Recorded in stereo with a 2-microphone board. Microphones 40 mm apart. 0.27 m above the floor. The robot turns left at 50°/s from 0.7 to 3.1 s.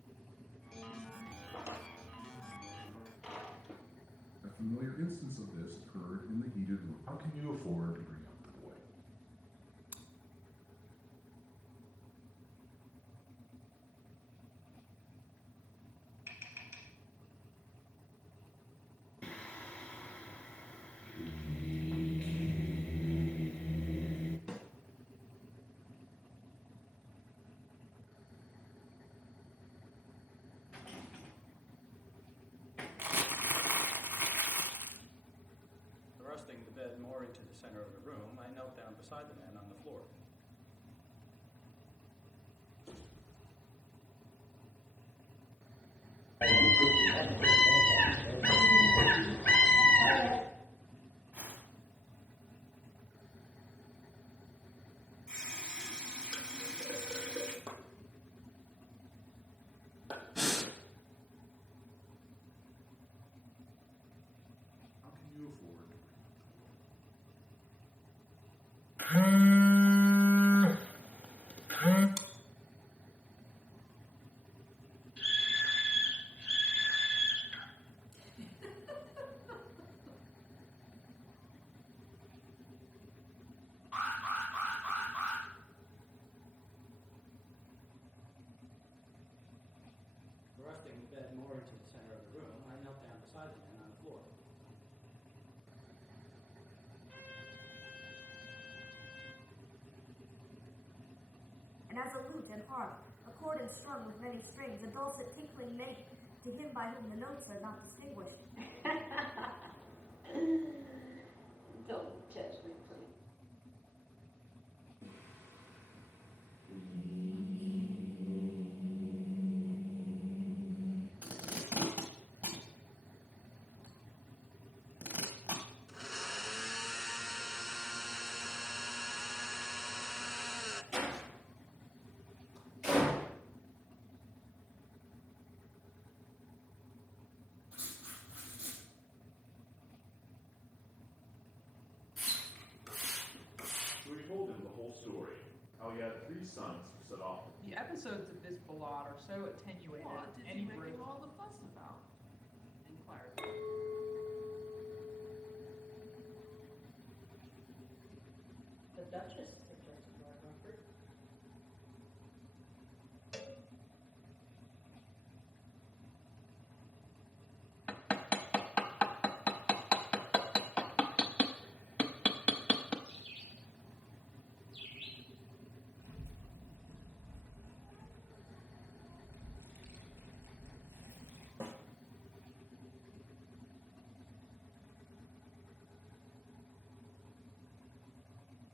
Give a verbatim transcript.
A familiar instance of this occurred in the heated room. How can you afford to bring up the boy? Thrusting the bed more into the center of the room, I knelt down beside the man on the floor. How can you afford to Thrusting the bed more into the center of the room, I knelt down beside the man on the floor. And as a lute and harp, a chord strung with many strings, a dulcet tinkling make to him by whom the notes are not distinguished. Don't judge me, please. We told him the whole story, how he had three sons who set off. The episodes of this ballade are so attenuated. What did any you make all the fuss about? Inquired. The Duchess suggested Lord Rufford.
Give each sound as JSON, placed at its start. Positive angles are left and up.
{"t": 1.5, "sound": "a drawer", "side_deg": -80, "distance_m": 2.0}
{"t": 4.4, "sound": "a man speaking", "side_deg": -60, "distance_m": 4.0}
{"t": 7.1, "sound": "a man speaking", "side_deg": -30, "distance_m": 1.4}
{"t": 9.9, "sound": "chewing", "side_deg": -50, "distance_m": 0.7}
{"t": 16.3, "sound": "tapping", "side_deg": -80, "distance_m": 1.3}
{"t": 19.2, "sound": "singing", "side_deg": 35, "distance_m": 0.7}
{"t": 24.5, "sound": "a snare drum", "side_deg": 15, "distance_m": 1.8}
{"t": 30.7, "sound": "a rattle", "side_deg": 15, "distance_m": 5.0}
{"t": 33.0, "sound": "crumpling", "side_deg": -60, "distance_m": 0.8}
{"t": 36.2, "sound": "a man speaking", "side_deg": 10, "distance_m": 0.9}
{"t": 42.9, "sound": "a pop", "side_deg": 5, "distance_m": 5.5}
{"t": 46.4, "sound": "a scream", "side_deg": 35, "distance_m": 1.4}
{"t": 51.3, "sound": "a whoosh", "side_deg": -40, "distance_m": 1.3}
{"t": 55.3, "sound": "a running tap", "side_deg": 20, "distance_m": 1.3}
{"t": 57.7, "sound": "chopping", "side_deg": -20, "distance_m": 3.0}
{"t": 60.3, "sound": "breathing", "side_deg": -5, "distance_m": 1.2}
{"t": 65.0, "sound": "a man speaking", "side_deg": 0, "distance_m": 3.0}
{"t": 69.0, "sound": "a phone buzzing", "side_deg": 35, "distance_m": 0.7}
{"t": 72.2, "sound": "chewing", "side_deg": -5, "distance_m": 1.6}
{"t": 75.2, "sound": "a scream", "side_deg": 15, "distance_m": 3.5}
{"t": 78.1, "sound": "a giggle", "side_deg": 5, "distance_m": 3.0}
{"t": 83.9, "sound": "an alarm", "side_deg": -20, "distance_m": 5.0}
{"t": 90.6, "sound": "a man speaking", "side_deg": -5, "distance_m": 5.0}
{"t": 97.1, "sound": "a trumpet", "side_deg": 30, "distance_m": 4.0}
{"t": 101.9, "sound": "a woman speaking", "side_deg": -55, "distance_m": 2.0}
{"t": 108.6, "sound": "laughter", "side_deg": -30, "distance_m": 2.5}
{"t": 115.0, "sound": "singing", "side_deg": -75, "distance_m": 3.5}
{"t": 121.2, "sound": "tape being pulled", "side_deg": -40, "distance_m": 1.7}
{"t": 125.9, "sound": "a blender", "side_deg": 0, "distance_m": 0.5}
{"t": 130.9, "sound": "a door slam", "side_deg": -5, "distance_m": 5.0}
{"t": 137.7, "sound": "writing", "side_deg": -25, "distance_m": 5.0}
{"t": 142.2, "sound": "a splash", "side_deg": 5, "distance_m": 3.0}
{"t": 144.1, "sound": "a man speaking", "side_deg": 10, "distance_m": 3.0}
{"t": 147.6, "sound": "a woman speaking", "side_deg": -20, "distance_m": 1.5}
{"t": 150.0, "sound": "a woman speaking", "side_deg": -15, "distance_m": 1.5}
{"t": 153.4, "sound": "a clink", "side_deg": 30, "distance_m": 0.8}
{"t": 159.0, "sound": "a woman speaking", "side_deg": 15, "distance_m": 5.0}
{"t": 163.3, "sound": "a cowbell", "side_deg": 5, "distance_m": 0.9}
{"t": 167.9, "sound": "hammering", "side_deg": 35, "distance_m": 0.6}
{"t": 173.1, "sound": "a bird", "side_deg": 5, "distance_m": 2.5}
{"t": 176.0, "sound": "a child speaking", "side_deg": -65, "distance_m": 4.0}
{"t": 181.6, "sound": "a snare drum", "side_deg": -55, "distance_m": 3.0}